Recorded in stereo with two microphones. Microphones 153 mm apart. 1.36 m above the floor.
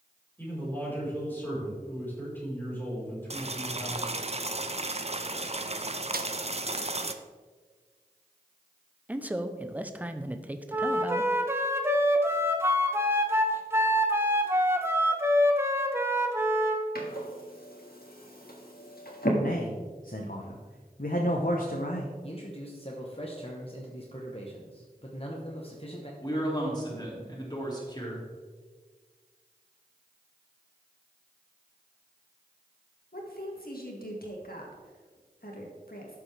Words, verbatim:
Even the lodger's old servant, who was thirteen years old and three feet high. And so, in less time than it takes to tell about it, "Nay," said Otto, "we had no horse to ride." He introduced several fresh terms into these perturbations, but none of them of sufficient ma- "We are alone," said Ned, "and the door is secure." "What fancies you do take up," uttered Frisk.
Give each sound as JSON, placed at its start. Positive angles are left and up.
{"t": 0.4, "sound": "a man speaking", "side_deg": 15, "distance_m": 4.5}
{"t": 3.3, "sound": "boiling", "side_deg": -45, "distance_m": 0.6}
{"t": 6.1, "sound": "a snare drum", "side_deg": -75, "distance_m": 0.6}
{"t": 9.1, "sound": "a man speaking", "side_deg": -10, "distance_m": 0.7}
{"t": 10.7, "sound": "a flute", "side_deg": -15, "distance_m": 0.8}
{"t": 16.9, "sound": "a door slam", "side_deg": 80, "distance_m": 1.8}
{"t": 19.4, "sound": "a man speaking", "side_deg": 65, "distance_m": 1.0}
{"t": 22.2, "sound": "a man speaking", "side_deg": 40, "distance_m": 1.1}
{"t": 26.2, "sound": "a man speaking", "side_deg": 25, "distance_m": 2.5}
{"t": 33.1, "sound": "a woman speaking", "side_deg": 75, "distance_m": 2.0}